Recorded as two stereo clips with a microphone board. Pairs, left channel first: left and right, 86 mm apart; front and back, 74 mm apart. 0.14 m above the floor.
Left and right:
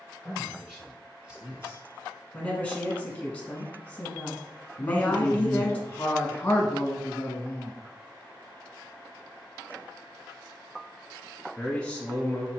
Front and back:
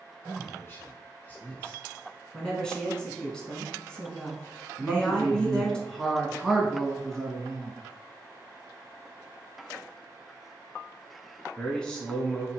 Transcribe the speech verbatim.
Whenever she executes them, said Ralph. May I be there? Hard, hard blow with his other hand. Very slow mo.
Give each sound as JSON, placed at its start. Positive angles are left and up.
{"t": 0.2, "sound": "a man speaking", "azimuth_deg": -5, "distance_m": 2.0}
{"t": 2.3, "sound": "a woman speaking", "azimuth_deg": 55, "distance_m": 1.2}
{"t": 4.8, "sound": "a woman speaking", "azimuth_deg": 90, "distance_m": 1.1}
{"t": 11.6, "sound": "a man speaking", "azimuth_deg": 50, "distance_m": 1.4}